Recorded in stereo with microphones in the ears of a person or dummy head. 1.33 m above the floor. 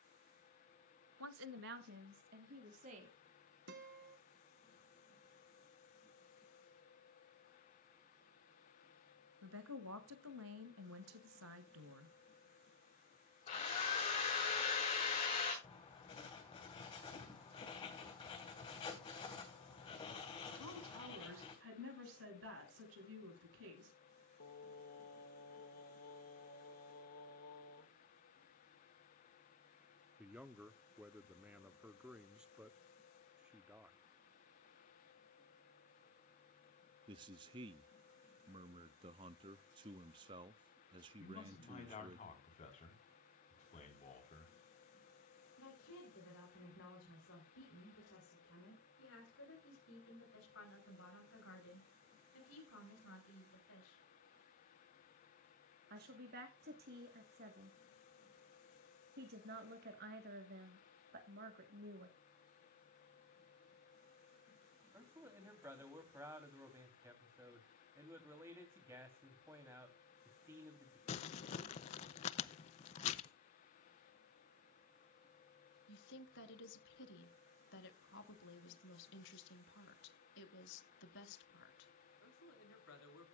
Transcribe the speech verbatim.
Once in the mountains, and he was safe. Rebecca walked up the lane and went to the side door. Tom Towers had never said that such a view of the case. The younger wedded the man of her dreams, but she died. This is he, murmured the hunter to himself as he you ran must to his our talk, Professor, explained Walter. But I can't give it up and acknowledge myself beaten, protested Kenneth. He asked for the piece deep in the fish pond at the bottom of the garden, if you promise not to eat the fish. I shall be back to tea at seven. He did not look at either of them, but Margaret knew it. Ursula and her brother were proud of the romantic episode and would relate it to guests and point out the scene of the day. You think that it is a pity that it probably was the most interesting part. It was the best part. Ursula and her brother were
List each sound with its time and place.
1.2 s a woman speaking: 85° right, 0.7 m; by 3.2 s 40° right (ahead or behind), 2.5 m
3.7 s a guitar: 55° right (ahead or behind), 1.2 m
9.4 s a woman speaking: 85° right, 1.1 m
13.5 s a drill: 30° left (ahead or behind), 7.5 m
15.6 s writing: 25° left (ahead or behind), 3 m
20.6 s a woman speaking: 80° right, 6 m
24.4 s singing: 50° left (ahead or behind), 1.0 m
30.2 s a man speaking: 5° right (ahead or behind), 0.8 m
37.1 s a man speaking: 25° right (ahead or behind), 0.5 m
41.2 s a man speaking: 35° left (ahead or behind), 4.5 m
45.6 s a woman speaking: 75° left (ahead or behind), 3.5 m
49.0 s a woman speaking: 85° left, 6 m
55.9 s a woman speaking: 50° right (ahead or behind), 1.6 m
64.9 s a man speaking: 10° right (ahead or behind), 3.5 m
71.1 s crumpling: 40° left (ahead or behind), 0.6 m
75.9 s a woman speaking: 65° left (ahead or behind), 1.4 m
82.2 s a man speaking: 75° left (ahead or behind), 2.5 m